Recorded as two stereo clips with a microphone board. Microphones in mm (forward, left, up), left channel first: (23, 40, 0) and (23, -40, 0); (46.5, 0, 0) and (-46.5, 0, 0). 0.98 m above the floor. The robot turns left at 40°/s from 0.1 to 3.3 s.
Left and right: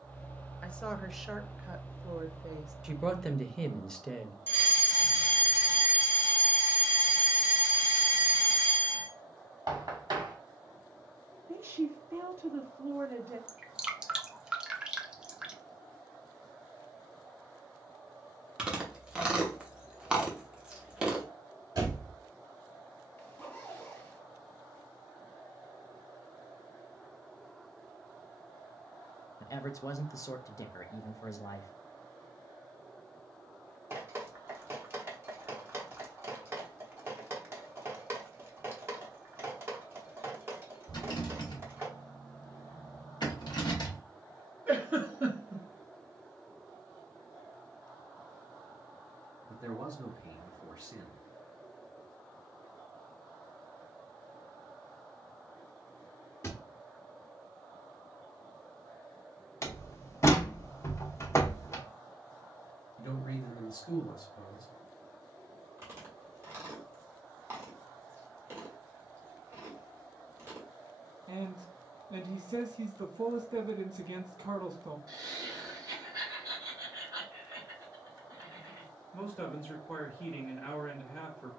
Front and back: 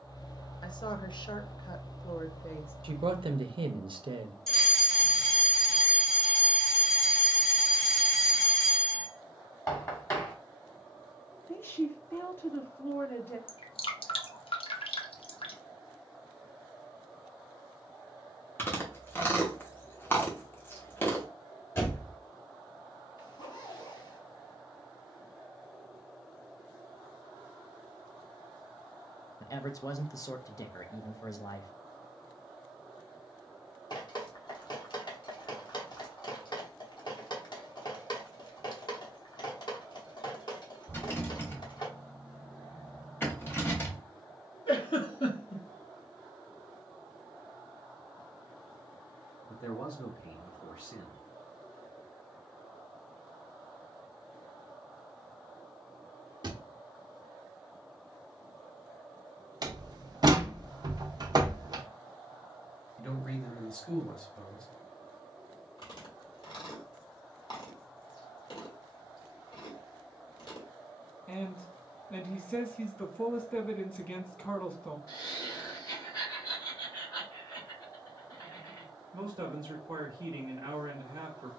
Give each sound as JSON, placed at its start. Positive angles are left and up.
{"t": 0.6, "sound": "a woman speaking", "azimuth_deg": 20, "distance_m": 0.5}
{"t": 2.8, "sound": "a man speaking", "azimuth_deg": -170, "distance_m": 0.6}
{"t": 4.5, "sound": "a fire alarm", "azimuth_deg": 70, "distance_m": 1.2}
{"t": 9.7, "sound": "knocking", "azimuth_deg": -60, "distance_m": 1.3}
{"t": 11.5, "sound": "a woman speaking", "azimuth_deg": -50, "distance_m": 0.5}
{"t": 13.5, "sound": "dripping", "azimuth_deg": -10, "distance_m": 0.5}
{"t": 18.6, "sound": "chewing", "azimuth_deg": -25, "distance_m": 0.9}
{"t": 21.8, "sound": "a door slam", "azimuth_deg": -60, "distance_m": 1.6}
{"t": 23.2, "sound": "a zipper", "azimuth_deg": 25, "distance_m": 1.4}
{"t": 29.4, "sound": "a man speaking", "azimuth_deg": 45, "distance_m": 0.6}
{"t": 33.9, "sound": "dripping", "azimuth_deg": -35, "distance_m": 0.9}
{"t": 40.9, "sound": "a rattle", "azimuth_deg": 65, "distance_m": 1.2}
{"t": 44.7, "sound": "a giggle", "azimuth_deg": -25, "distance_m": 1.0}
{"t": 49.5, "sound": "a man speaking", "azimuth_deg": -45, "distance_m": 2.5}
{"t": 56.4, "sound": "a thud", "azimuth_deg": 145, "distance_m": 0.8}
{"t": 59.6, "sound": "a door slam", "azimuth_deg": 140, "distance_m": 0.6}
{"t": 63.0, "sound": "a man speaking", "azimuth_deg": 80, "distance_m": 1.4}
{"t": 65.8, "sound": "chewing", "azimuth_deg": -35, "distance_m": 1.4}
{"t": 71.3, "sound": "a man speaking", "azimuth_deg": -70, "distance_m": 1.2}
{"t": 75.1, "sound": "laughter", "azimuth_deg": -45, "distance_m": 2.5}
{"t": 79.1, "sound": "a man speaking", "azimuth_deg": 150, "distance_m": 0.9}